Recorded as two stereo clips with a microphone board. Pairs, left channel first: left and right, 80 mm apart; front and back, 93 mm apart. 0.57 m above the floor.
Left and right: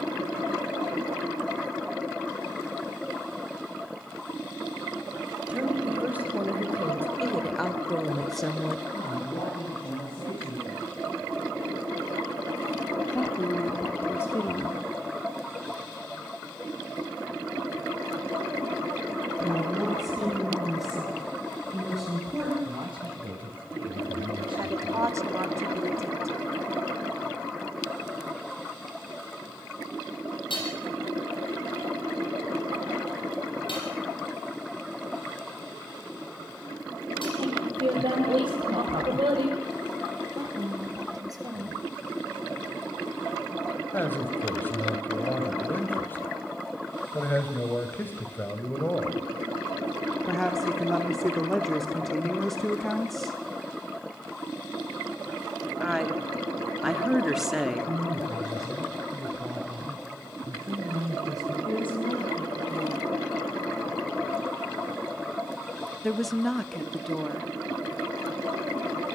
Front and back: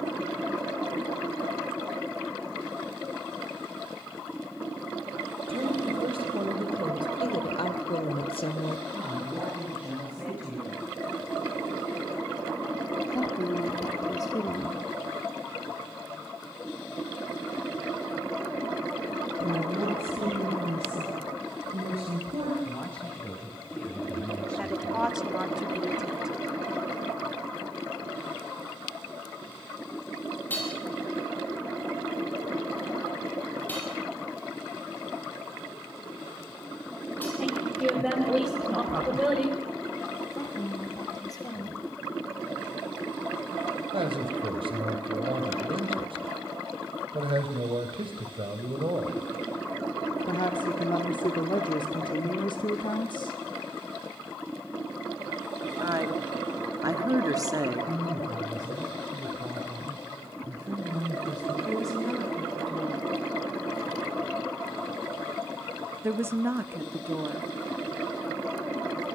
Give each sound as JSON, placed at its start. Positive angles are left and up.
{"t": 5.5, "sound": "a woman speaking", "azimuth_deg": -165, "distance_m": 4.0}
{"t": 7.2, "sound": "a woman speaking", "azimuth_deg": 0, "distance_m": 1.6}
{"t": 8.9, "sound": "a woman speaking", "azimuth_deg": 105, "distance_m": 8.5}
{"t": 13.1, "sound": "a woman speaking", "azimuth_deg": 40, "distance_m": 1.2}
{"t": 19.4, "sound": "a woman speaking", "azimuth_deg": -175, "distance_m": 8.5}
{"t": 22.6, "sound": "a man speaking", "azimuth_deg": -60, "distance_m": 4.5}
{"t": 24.6, "sound": "a woman speaking", "azimuth_deg": -100, "distance_m": 1.0}
{"t": 30.5, "sound": "hammering", "azimuth_deg": 70, "distance_m": 6.5}
{"t": 37.4, "sound": "a woman speaking", "azimuth_deg": -95, "distance_m": 3.0}
{"t": 40.3, "sound": "a woman speaking", "azimuth_deg": -50, "distance_m": 4.0}
{"t": 43.9, "sound": "a man speaking", "azimuth_deg": 155, "distance_m": 3.0}
{"t": 50.2, "sound": "a woman speaking", "azimuth_deg": 5, "distance_m": 1.0}
{"t": 55.8, "sound": "a woman speaking", "azimuth_deg": -170, "distance_m": 1.4}
{"t": 57.9, "sound": "a woman speaking", "azimuth_deg": -135, "distance_m": 2.5}
{"t": 61.6, "sound": "a woman speaking", "azimuth_deg": 85, "distance_m": 6.5}
{"t": 66.0, "sound": "a woman speaking", "azimuth_deg": 180, "distance_m": 0.8}